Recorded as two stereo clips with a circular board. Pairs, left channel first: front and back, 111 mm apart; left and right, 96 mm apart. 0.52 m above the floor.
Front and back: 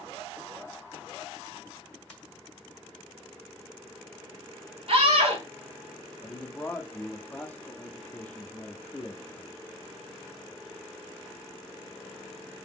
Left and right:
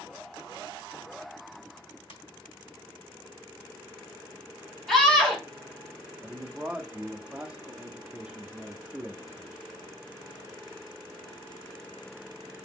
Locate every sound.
2.1 s a ringtone: 80° left, 1.7 m
4.9 s a scream: 175° left, 2 m
6.2 s a man speaking: 35° right, 0.8 m